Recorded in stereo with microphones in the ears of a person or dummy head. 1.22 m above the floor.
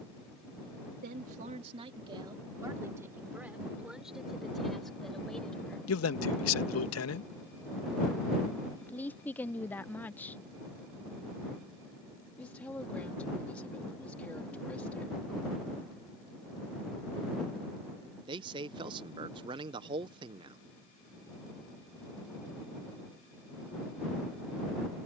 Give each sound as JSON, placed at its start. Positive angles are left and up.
{"t": 1.0, "sound": "a woman speaking", "side_deg": -50}
{"t": 5.9, "sound": "a man speaking", "side_deg": 85}
{"t": 8.8, "sound": "a woman speaking", "side_deg": 5}
{"t": 12.4, "sound": "a woman speaking", "side_deg": 10}
{"t": 18.3, "sound": "a man speaking", "side_deg": -20}